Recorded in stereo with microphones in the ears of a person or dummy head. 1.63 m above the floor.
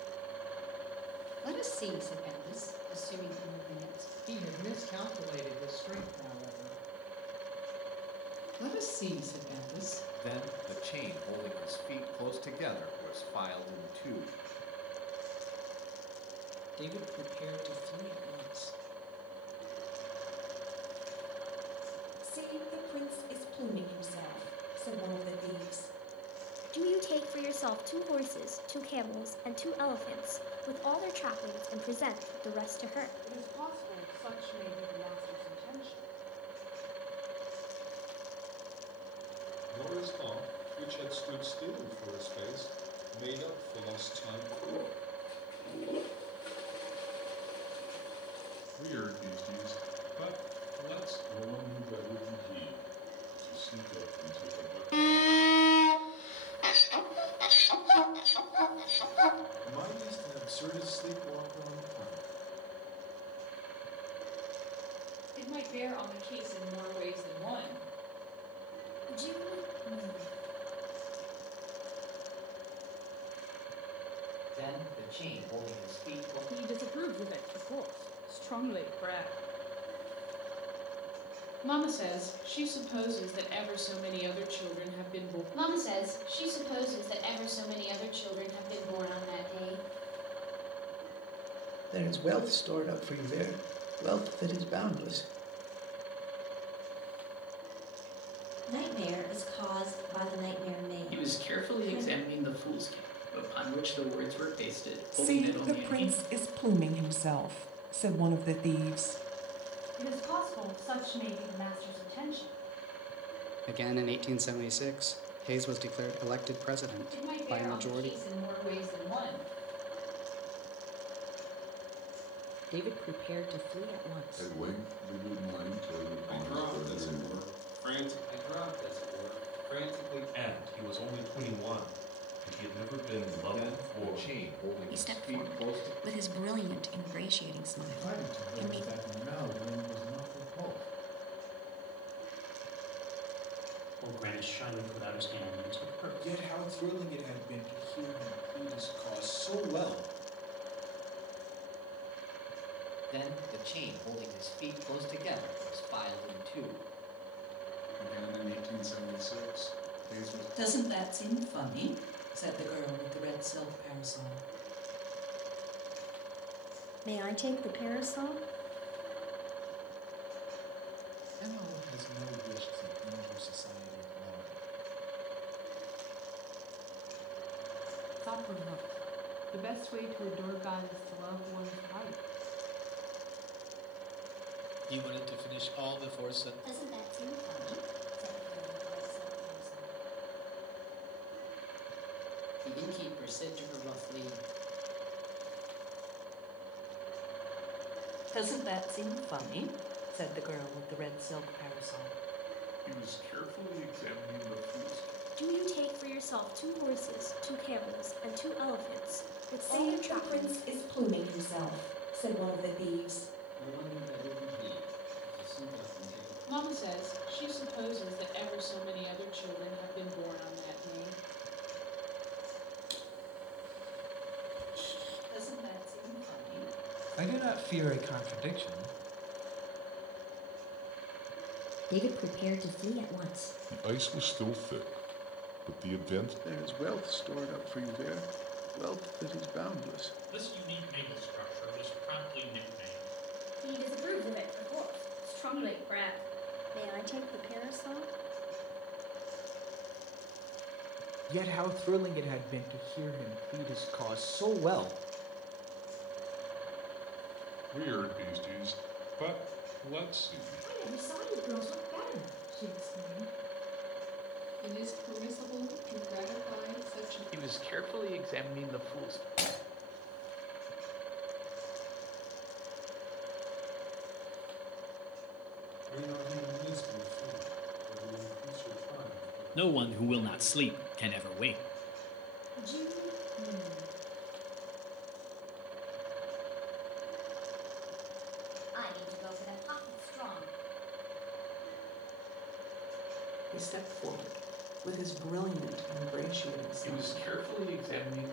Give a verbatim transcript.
Let us see, said Atlas, assuming he advanced. He had miscalculated his strength, however. Let us see, said Atlas. Then the chain holding his feet close together was filed in two. David prepared to flee at once. See, the prince is pluming himself, said one of the thieves. Do you take for yourself two horses, two camels, and two elephants, with all their trappings, and present the rest to her? It is possible such may be the master's intention. Nora's heart, which had stood still for a space, made up for lost time before. Weird, beasties, but let's go on who better than he to sneak up and take a look. Mightiest and absurdest sleepwalker on the planet. It might bear on the case in more ways than one. June Moon. Then the chain holding his feet. Well, he disapproves of it, of course. Strongly, perhaps. Mama says she supposes that ever so many other children have been born. Mama says she supposes that ever so many other children have been born on that day. There is wealth stored up for you there, wealth that is boundless. Nightmare is caused by the nightmare name. He was carefully examining the fool's cap, upon which the words were pasted. See, the prince is pluming himself, said one of the thieves. It is possible such may be the master's intention. Again in eighteen seventy-six, Hayes was declared elected president by a majority. In more ways than one. David prepared to flee at once. At length, the good morning told I dropped, as it were, frantic. I dropped, as it were, frantically. And he was only twenty-one, and he had never been loved or chain holding his feet close to with his brilliant, ingratiating smile. And made that mouth when it was not the fault. Old Grant shyly put out his hand and took hers. Yet how thrilling it had been to hear him plead his cause so well. Then the chain holding his feet close together was filed in two. Again in eighteen seventy-six, Hayes was... Doesn't that seem funny? Said the girl with the red silk parasol. May I take the parasol? Emma has no wish to injure society at large. Thought provoked. The best way to adore God is to love one's wife. He wanted to finish all the four sentences. Doesn't that seem funny? The innkeeper said to her roughly, Doesn't that seem funny? Said the girl with the red silk parasol. He was carefully examining the food. Do you take for yourself two horses, two camels, and two elephants, with same the prince is pluming himself, said one of the thieves. Mama says she supposes that ever so many other children have been born on that day. Doesn't that seem funny? I do not fear a contradiction. David prepared to flee at once. The ice was still thick, but the event... There is wealth stored up for you there, wealth that is boundless. This unique naval structure was promptly nicknamed. He disapproves of it, of course. Strongly, Brad. May I take the parasol? Yet how thrilling it had been to hear him plead his cause so well. Weird beasties, but let's see. I never saw you girls look better, she exclaimed. It is permissible to gratify such a... He was carefully examining the fool's... No one who will not sleep can ever wake. June Moon. I need to go for that hot and strong. He stepped forward with his brilliant, ingratiating smile. He was carefully examining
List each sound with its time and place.
1.4 s a woman speaking: centre (ahead or behind), 1.6 m; by 4.2 s 5° left (ahead or behind), 4.5 m
4.3 s a woman speaking: 10° left (ahead or behind), 3 m
5.9 s a whoosh: 25° left (ahead or behind), 1.1 m
8.6 s a woman speaking: 65° left (ahead or behind), 2.5 m
10.2 s a man speaking: 70° left (ahead or behind), 1.1 m
16.8 s a woman speaking: 35° left (ahead or behind), 2.0 m
22.2 s a woman speaking: 25° left (ahead or behind), 3.5 m
26.7 s a woman speaking: 50° left (ahead or behind), 0.6 m
33.2 s a woman speaking: 15° right (ahead or behind), 1.2 m
39.7 s a man speaking: 25° right (ahead or behind), 4 m
44.5 s a toilet flushing: 25° left (ahead or behind), 0.7 m
48.8 s a man speaking: 80° left, 1.2 m
51.3 s a man speaking: 35° left (ahead or behind), 3.5 m
54.9 s a shout: 40° left (ahead or behind), 1.0 m
59.6 s a man speaking: 35° left (ahead or behind), 3 m
65.4 s a woman speaking: 5° left (ahead or behind), 2.5 m
69.1 s a woman speaking: 75° left (ahead or behind), 2 m
74.6 s a man speaking: 55° left (ahead or behind), 4.5 m
76.5 s a woman speaking: 25° left (ahead or behind), 0.6 m
81.6 s a woman speaking: 55° left (ahead or behind), 2.5 m
85.5 s a woman speaking: 30° left (ahead or behind), 4.5 m
91.9 s a man speaking: 20° right (ahead or behind), 1.6 m
98.7 s a woman speaking: 20° right (ahead or behind), 3.5 m
101.1 s a man speaking: 75° left (ahead or behind), 3 m
105.1 s a woman speaking: 45° right (ahead or behind), 0.7 m
110.0 s a woman speaking: 20° left (ahead or behind), 2.5 m
113.7 s a man speaking: 35° right (ahead or behind), 0.6 m
117.1 s a woman speaking: 45° left (ahead or behind), 3.5 m
122.7 s a woman speaking: 20° right (ahead or behind), 0.5 m
124.4 s a man speaking: 35° left (ahead or behind), 2.5 m
126.3 s a man speaking: 70° left (ahead or behind), 3 m
128.3 s a man speaking: 50° left (ahead or behind), 6 m
130.3 s a man speaking: 10° right (ahead or behind), 4 m
133.5 s a man speaking: 50° left (ahead or behind), 1.6 m
134.9 s a woman speaking: 60° right (ahead or behind), 0.9 m
137.8 s a man speaking: 10° left (ahead or behind), 3 m
144.0 s a man speaking: 25° left (ahead or behind), 3.5 m
146.2 s a man speaking: 25° left (ahead or behind), 4 m
153.1 s a man speaking: 50° left (ahead or behind), 2.5 m
158.0 s a man speaking: 75° left (ahead or behind), 1.4 m
160.6 s a woman speaking: 90° left, 3.5 m
167.1 s a woman speaking: 10° left (ahead or behind), 1.2 m
171.4 s a man speaking: 30° right (ahead or behind), 2 m
178.2 s a woman speaking: 10° right (ahead or behind), 1.1 m
184.9 s a man speaking: 30° left (ahead or behind), 1.3 m
186.6 s a woman speaking: 5° right (ahead or behind), 4 m
192.6 s a woman speaking: 70° left (ahead or behind), 2.5 m
198.3 s a woman speaking: 10° left (ahead or behind), 1.1 m
202.9 s a man speaking: 55° left (ahead or behind), 1.9 m
205.4 s a woman speaking: 65° left (ahead or behind), 1.2 m
209.6 s a woman speaking: 30° left (ahead or behind), 3 m
213.6 s a man speaking: 70° left (ahead or behind), 2.5 m
216.5 s a woman speaking: 30° left (ahead or behind), 1.9 m
222.9 s writing: 20° right (ahead or behind), 2.5 m
225.3 s a woman speaking: 45° left (ahead or behind), 6.5 m
227.2 s a man speaking: 55° right (ahead or behind), 0.9 m
231.9 s a woman speaking: 55° left (ahead or behind), 0.6 m
233.7 s a man speaking: 35° right (ahead or behind), 0.6 m
236.4 s a man speaking: 5° right (ahead or behind), 0.7 m
240.3 s a man speaking: 55° left (ahead or behind), 3.5 m
243.6 s a woman speaking: 40° left (ahead or behind), 2 m
246.7 s a woman speaking: 10° right (ahead or behind), 1.1 m
251.3 s a man speaking: 20° right (ahead or behind), 0.6 m
257.7 s a man speaking: 15° right (ahead or behind), 1.5 m
260.6 s a woman speaking: 10° left (ahead or behind), 2 m
264.6 s a woman speaking: 20° right (ahead or behind), 3 m
267.3 s a man speaking: 5° right (ahead or behind), 0.8 m
269.4 s breaking glass: 35° left (ahead or behind), 1.7 m
275.9 s a man speaking: 15° left (ahead or behind), 4.5 m
279.6 s a man speaking: 45° left (ahead or behind), 0.5 m
282.6 s a woman speaking: 85° left, 0.9 m
288.7 s a woman speaking: 20° left (ahead or behind), 2.5 m
293.5 s a woman speaking: 25° left (ahead or behind), 1.3 m
296.8 s a man speaking: 25° left (ahead or behind), 4.5 m